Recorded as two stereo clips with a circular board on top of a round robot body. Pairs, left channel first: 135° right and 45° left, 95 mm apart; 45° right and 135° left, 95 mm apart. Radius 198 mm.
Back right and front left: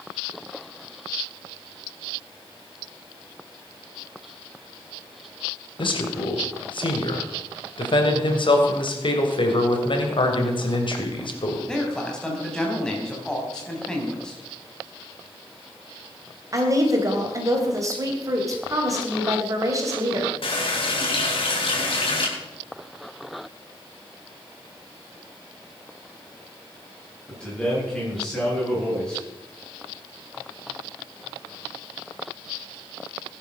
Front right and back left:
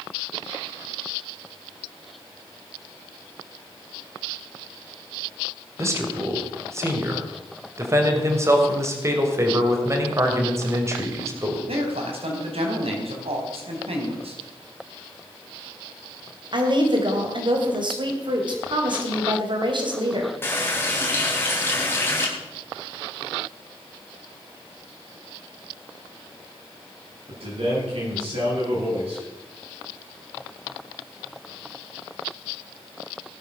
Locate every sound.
5.8 s a man speaking: 165° right, 3 m
11.7 s a man speaking: 145° left, 4 m
16.5 s a woman speaking: 100° left, 3 m
20.4 s a running tap: 110° right, 3.5 m
27.3 s a man speaking: 145° left, 9.5 m